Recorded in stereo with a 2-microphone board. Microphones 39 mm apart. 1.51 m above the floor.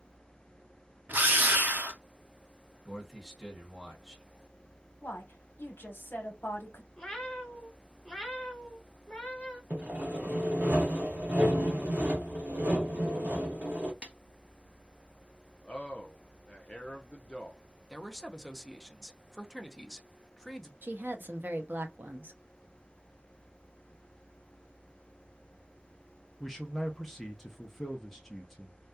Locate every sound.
1.1 s a drill: 55° right (ahead or behind), 0.6 m
2.9 s a man speaking: 5° left (ahead or behind), 1.5 m
5.0 s a woman speaking: 65° left (ahead or behind), 0.9 m
7.0 s a cat meowing: 20° left (ahead or behind), 0.7 m
9.7 s sawing: 50° right (ahead or behind), 0.8 m
14.0 s a snare drum: 30° right (ahead or behind), 0.8 m
15.6 s a man speaking: 30° left (ahead or behind), 0.5 m
17.9 s a man speaking: 5° left (ahead or behind), 0.6 m
20.8 s a woman speaking: 60° right (ahead or behind), 0.6 m
26.4 s a man speaking: 5° left (ahead or behind), 0.5 m